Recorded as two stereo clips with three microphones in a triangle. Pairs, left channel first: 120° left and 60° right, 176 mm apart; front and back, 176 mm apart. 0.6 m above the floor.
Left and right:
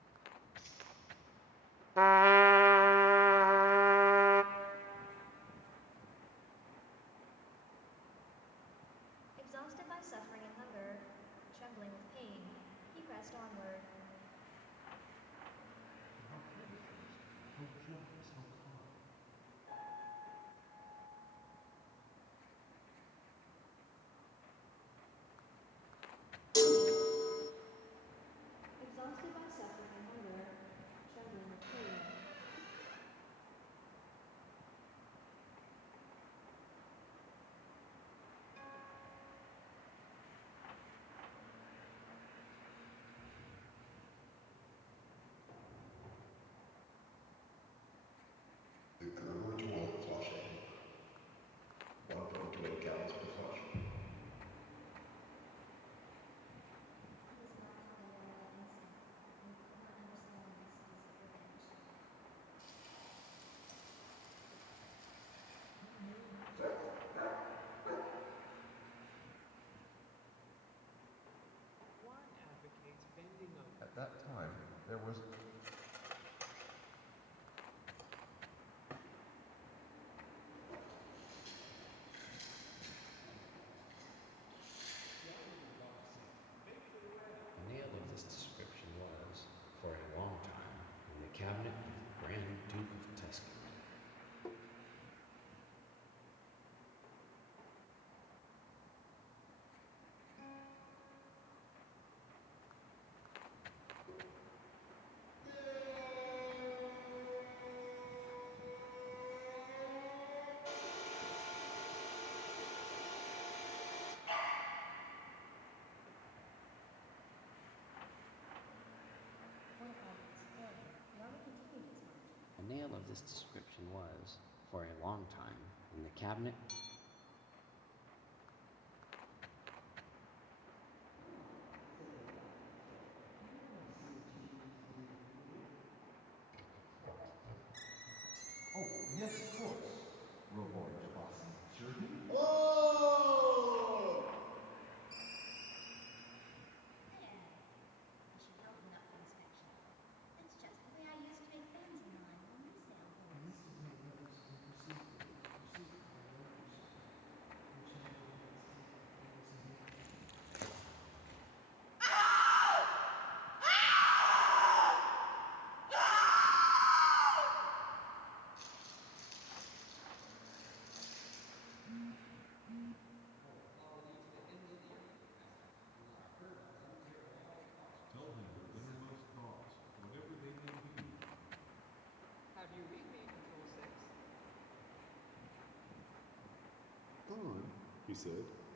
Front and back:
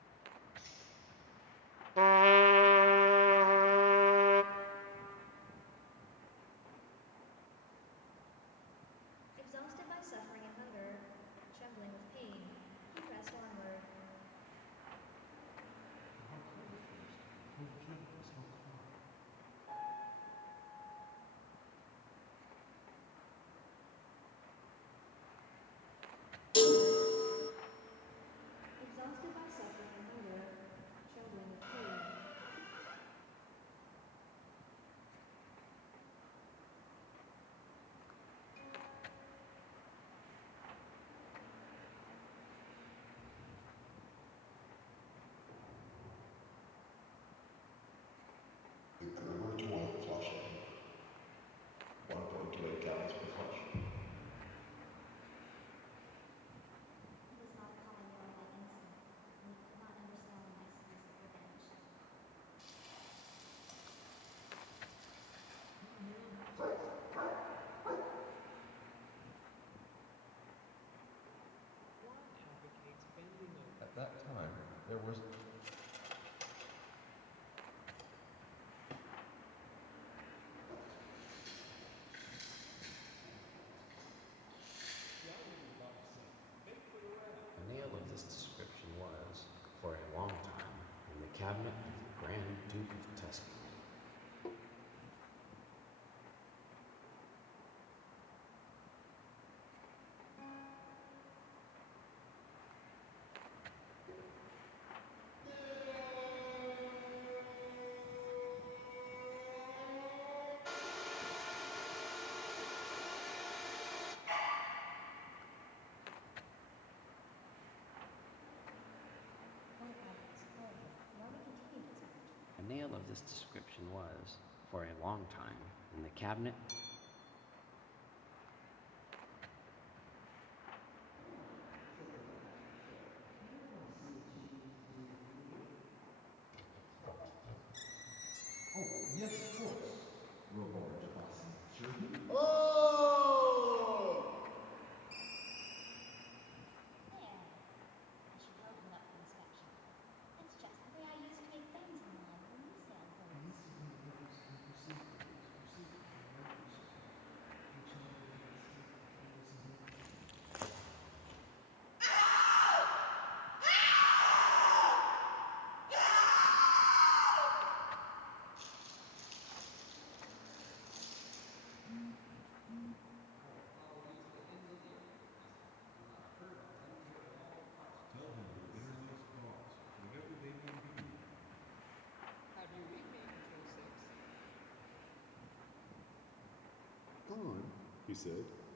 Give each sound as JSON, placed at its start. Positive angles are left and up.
{"t": 0.6, "sound": "a dropped coin", "azimuth_deg": 165, "distance_m": 9.5}
{"t": 2.0, "sound": "a trumpet", "azimuth_deg": -135, "distance_m": 0.6}
{"t": 9.4, "sound": "a woman speaking", "azimuth_deg": 35, "distance_m": 3.0}
{"t": 16.2, "sound": "a man speaking", "azimuth_deg": 55, "distance_m": 5.0}
{"t": 19.7, "sound": "a piano", "azimuth_deg": 140, "distance_m": 9.5}
{"t": 26.5, "sound": "a chime", "azimuth_deg": 55, "distance_m": 0.5}
{"t": 28.8, "sound": "a woman speaking", "azimuth_deg": 170, "distance_m": 2.0}
{"t": 31.6, "sound": "a squeak", "azimuth_deg": -75, "distance_m": 0.7}
{"t": 38.6, "sound": "a guitar", "azimuth_deg": 15, "distance_m": 2.0}
{"t": 43.2, "sound": "a splash", "azimuth_deg": 175, "distance_m": 8.5}
{"t": 49.0, "sound": "a toilet flushing", "azimuth_deg": 135, "distance_m": 3.5}
{"t": 53.7, "sound": "a thud", "azimuth_deg": 90, "distance_m": 6.0}
{"t": 57.3, "sound": "a woman speaking", "azimuth_deg": 95, "distance_m": 6.0}
{"t": 62.6, "sound": "frying", "azimuth_deg": 90, "distance_m": 3.0}
{"t": 65.8, "sound": "a dog barking", "azimuth_deg": 115, "distance_m": 3.0}
{"t": 72.0, "sound": "a woman speaking", "azimuth_deg": -140, "distance_m": 2.0}
{"t": 73.8, "sound": "a man speaking", "azimuth_deg": 50, "distance_m": 2.5}
{"t": 75.3, "sound": "cutlery clinking", "azimuth_deg": -135, "distance_m": 1.6}
{"t": 80.5, "sound": "chewing", "azimuth_deg": 170, "distance_m": 9.5}
{"t": 85.2, "sound": "a man speaking", "azimuth_deg": 135, "distance_m": 2.5}
{"t": 87.6, "sound": "a man speaking", "azimuth_deg": 115, "distance_m": 2.5}
{"t": 94.5, "sound": "tapping", "azimuth_deg": 60, "distance_m": 0.9}
{"t": 100.4, "sound": "a guitar", "azimuth_deg": 80, "distance_m": 4.5}
{"t": 104.1, "sound": "tapping", "azimuth_deg": 180, "distance_m": 9.0}
{"t": 105.4, "sound": "a shout", "azimuth_deg": 120, "distance_m": 8.0}
{"t": 110.7, "sound": "a hair dryer", "azimuth_deg": 90, "distance_m": 1.3}
{"t": 114.3, "sound": "a dog barking", "azimuth_deg": 175, "distance_m": 5.5}
{"t": 119.8, "sound": "a woman speaking", "azimuth_deg": -140, "distance_m": 3.5}
{"t": 122.6, "sound": "a man speaking", "azimuth_deg": 75, "distance_m": 0.8}
{"t": 126.7, "sound": "a bell", "azimuth_deg": 45, "distance_m": 0.6}
{"t": 131.2, "sound": "a man speaking", "azimuth_deg": 95, "distance_m": 9.5}
{"t": 136.5, "sound": "a squeak", "azimuth_deg": -40, "distance_m": 1.8}
{"t": 138.7, "sound": "a man speaking", "azimuth_deg": -145, "distance_m": 3.5}
{"t": 142.3, "sound": "a shout", "azimuth_deg": -90, "distance_m": 2.5}
{"t": 145.1, "sound": "a ringtone", "azimuth_deg": -175, "distance_m": 7.5}
{"t": 147.1, "sound": "a woman speaking", "azimuth_deg": 120, "distance_m": 3.0}
{"t": 153.3, "sound": "a man speaking", "azimuth_deg": 50, "distance_m": 5.0}
{"t": 159.9, "sound": "footsteps", "azimuth_deg": 80, "distance_m": 2.5}
{"t": 162.0, "sound": "a scream", "azimuth_deg": 35, "distance_m": 3.5}
{"t": 168.6, "sound": "crumpling", "azimuth_deg": 125, "distance_m": 4.5}
{"t": 171.8, "sound": "a phone buzzing", "azimuth_deg": -90, "distance_m": 0.8}
{"t": 173.4, "sound": "a man speaking", "azimuth_deg": 110, "distance_m": 8.0}
{"t": 178.1, "sound": "a man speaking", "azimuth_deg": 180, "distance_m": 4.0}
{"t": 182.5, "sound": "a woman speaking", "azimuth_deg": 20, "distance_m": 1.9}
{"t": 187.3, "sound": "a man speaking", "azimuth_deg": -30, "distance_m": 1.2}